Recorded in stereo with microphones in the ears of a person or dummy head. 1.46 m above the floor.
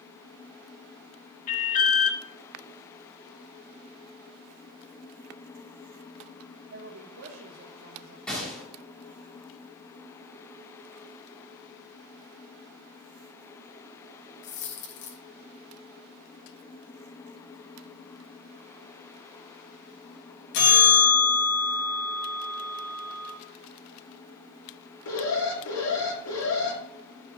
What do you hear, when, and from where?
1.5 s an alarm: 35° left (ahead or behind), 0.9 m
6.7 s a woman speaking: 60° right (ahead or behind), 1.4 m
8.3 s a gunshot: 5° left (ahead or behind), 3.5 m
14.4 s a dropped coin: 55° left (ahead or behind), 2.5 m
20.5 s a bell: 70° left (ahead or behind), 3 m
25.1 s an alarm: 80° left, 3 m